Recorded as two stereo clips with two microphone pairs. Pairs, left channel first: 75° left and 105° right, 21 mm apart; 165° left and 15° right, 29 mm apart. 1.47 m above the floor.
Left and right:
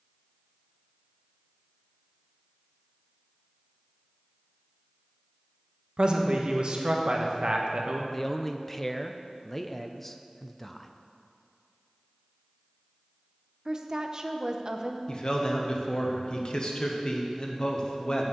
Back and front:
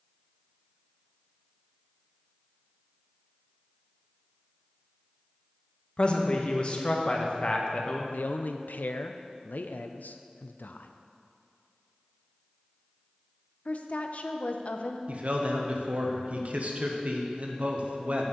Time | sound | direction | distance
6.0 | a man speaking | 140° right | 1.1 m
8.1 | a man speaking | 150° left | 0.6 m
13.7 | a woman speaking | 160° right | 0.7 m
15.1 | a man speaking | 30° left | 1.2 m